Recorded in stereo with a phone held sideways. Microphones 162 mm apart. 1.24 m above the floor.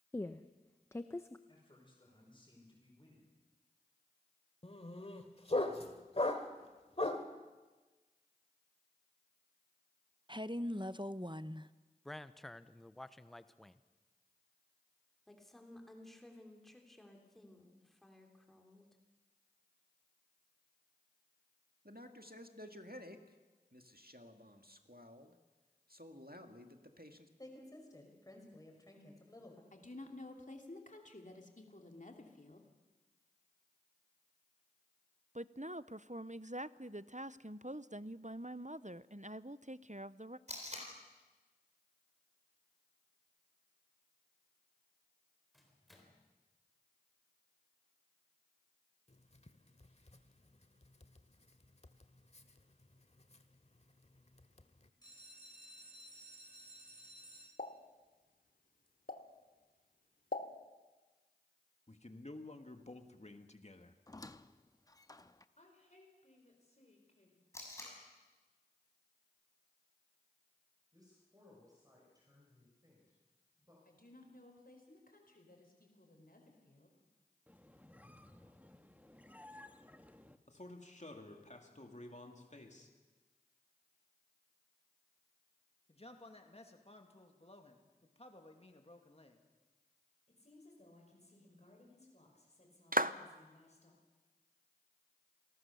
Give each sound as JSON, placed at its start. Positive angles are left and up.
{"t": 0.1, "sound": "a woman speaking", "side_deg": 15, "distance_m": 0.7}
{"t": 1.5, "sound": "a man speaking", "side_deg": 30, "distance_m": 5.5}
{"t": 4.6, "sound": "a dog barking", "side_deg": 40, "distance_m": 1.6}
{"t": 10.3, "sound": "a woman speaking", "side_deg": -30, "distance_m": 0.6}
{"t": 12.1, "sound": "a man speaking", "side_deg": 0, "distance_m": 0.8}
{"t": 15.3, "sound": "a woman speaking", "side_deg": 0, "distance_m": 3.0}
{"t": 21.9, "sound": "a man speaking", "side_deg": -70, "distance_m": 1.7}
{"t": 27.4, "sound": "a woman speaking", "side_deg": 20, "distance_m": 5.0}
{"t": 29.7, "sound": "a woman speaking", "side_deg": 50, "distance_m": 2.5}
{"t": 35.4, "sound": "a woman speaking", "side_deg": -50, "distance_m": 0.5}
{"t": 40.5, "sound": "tape being pulled", "side_deg": -45, "distance_m": 4.0}
{"t": 45.5, "sound": "a microwave", "side_deg": 0, "distance_m": 4.5}
{"t": 49.1, "sound": "writing", "side_deg": 40, "distance_m": 1.2}
{"t": 55.0, "sound": "a bell", "side_deg": 25, "distance_m": 3.5}
{"t": 57.6, "sound": "a pop", "side_deg": 60, "distance_m": 1.4}
{"t": 61.9, "sound": "a man speaking", "side_deg": 45, "distance_m": 1.6}
{"t": 64.1, "sound": "a squeak", "side_deg": 20, "distance_m": 0.7}
{"t": 65.6, "sound": "a woman speaking", "side_deg": 45, "distance_m": 5.5}
{"t": 67.5, "sound": "tape being pulled", "side_deg": 20, "distance_m": 6.0}
{"t": 70.9, "sound": "a man speaking", "side_deg": -25, "distance_m": 5.0}
{"t": 73.8, "sound": "a woman speaking", "side_deg": 65, "distance_m": 5.0}
{"t": 77.5, "sound": "a squeak", "side_deg": -10, "distance_m": 1.0}
{"t": 80.5, "sound": "a man speaking", "side_deg": 45, "distance_m": 3.0}
{"t": 85.9, "sound": "a man speaking", "side_deg": 40, "distance_m": 2.5}
{"t": 90.3, "sound": "a woman speaking", "side_deg": 45, "distance_m": 6.5}
{"t": 92.9, "sound": "a clap", "side_deg": -60, "distance_m": 0.6}